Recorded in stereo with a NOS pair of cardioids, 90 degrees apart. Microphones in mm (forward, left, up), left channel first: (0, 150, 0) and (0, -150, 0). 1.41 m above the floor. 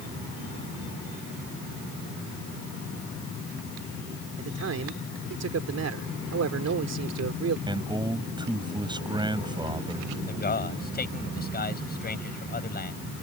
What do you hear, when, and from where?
4.4 s a man speaking: 50° right
7.7 s a man speaking: 15° right
10.3 s a man speaking: 30° left